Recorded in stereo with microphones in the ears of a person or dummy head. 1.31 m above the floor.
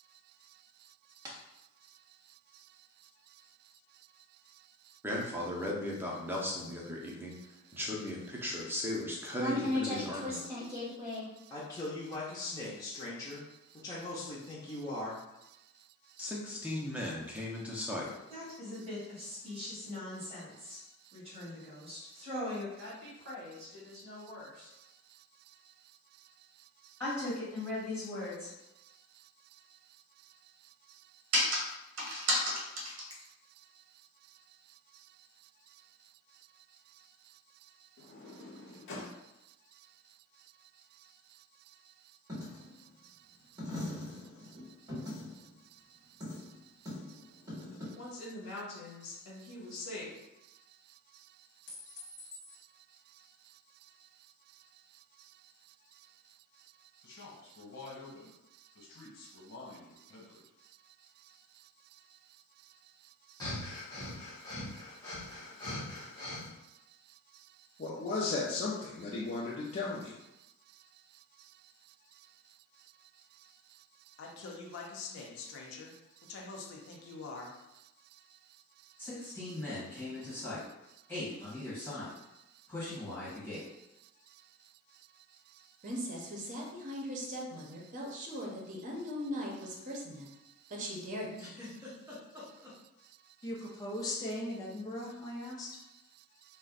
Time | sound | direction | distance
1.2 | tapping | 20° right (ahead or behind) | 0.5 m
5.0 | a man speaking | 10° right (ahead or behind) | 0.6 m
9.4 | a woman speaking | 20° right (ahead or behind) | 1.2 m
11.5 | a man speaking | 15° left (ahead or behind) | 0.6 m
16.2 | a man speaking | 5° right (ahead or behind) | 0.5 m
18.3 | a woman speaking | 30° right (ahead or behind) | 1.2 m
22.8 | a woman speaking | 65° right (ahead or behind) | 1.1 m
27.0 | a woman speaking | 10° left (ahead or behind) | 1.4 m
31.3 | typing on a keyboard | 70° right (ahead or behind) | 0.9 m
33.1 | a finger snap | 20° right (ahead or behind) | 0.6 m
38.0 | a sliding door | 60° left (ahead or behind) | 0.8 m
42.3 | a dropped coin | 20° right (ahead or behind) | 1.2 m
48.0 | a woman speaking | 70° left (ahead or behind) | 1.1 m
51.7 | a clink | 50° left (ahead or behind) | 1.1 m
57.0 | a man speaking | 70° left (ahead or behind) | 1.2 m
63.4 | breathing | 20° left (ahead or behind) | 0.8 m
67.8 | a man speaking | 45° left (ahead or behind) | 0.5 m
74.2 | a man speaking | 70° left (ahead or behind) | 0.7 m
79.0 | a man speaking | 15° left (ahead or behind) | 1.5 m
85.8 | a woman speaking | 40° right (ahead or behind) | 0.7 m
91.4 | a giggle | 15° right (ahead or behind) | 0.9 m
93.4 | a woman speaking | 20° left (ahead or behind) | 0.5 m